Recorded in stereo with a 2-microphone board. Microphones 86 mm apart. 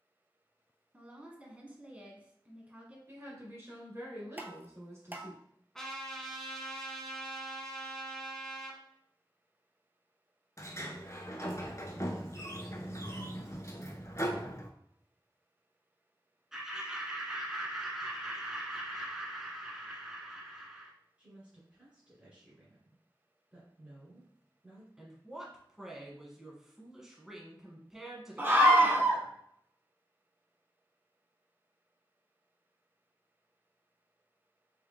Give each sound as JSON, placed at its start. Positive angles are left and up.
{"t": 0.9, "sound": "a woman speaking", "side_deg": -15, "distance_m": 1.1}
{"t": 3.1, "sound": "a woman speaking", "side_deg": -30, "distance_m": 2.0}
{"t": 4.4, "sound": "tapping", "side_deg": -25, "distance_m": 0.6}
{"t": 5.8, "sound": "a trumpet", "side_deg": 5, "distance_m": 0.9}
{"t": 10.6, "sound": "a sliding door", "side_deg": 40, "distance_m": 0.6}
{"t": 16.5, "sound": "laughter", "side_deg": -5, "distance_m": 1.4}
{"t": 21.2, "sound": "a woman speaking", "side_deg": -15, "distance_m": 2.0}
{"t": 25.0, "sound": "a woman speaking", "side_deg": -5, "distance_m": 1.0}
{"t": 28.4, "sound": "a scream", "side_deg": -25, "distance_m": 1.1}